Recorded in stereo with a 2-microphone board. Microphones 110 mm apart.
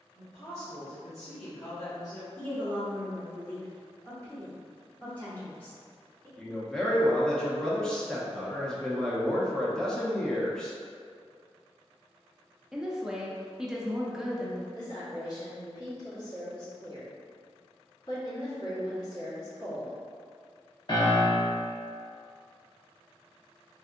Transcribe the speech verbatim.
impossible to conceive how that music give a long moment of relief, of pity, of tenderness. You know very well that your brother's stepdaughter has been my ward for a dozen years. In this way, he does more good than This apparition peeped till the syrup was clear. Put in the fruit when the syrup is cold.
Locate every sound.
0.2 s a woman speaking: 60° left (ahead or behind), 1.7 m; by 2.3 s 50° left (ahead or behind), 1.2 m
2.4 s a woman speaking: 15° left (ahead or behind), 1.2 m
6.4 s a man speaking: 5° left (ahead or behind), 0.7 m
12.7 s a woman speaking: 5° right (ahead or behind), 0.5 m
14.8 s a woman speaking: 40° left (ahead or behind), 1.4 m
20.9 s a piano: 45° left (ahead or behind), 0.9 m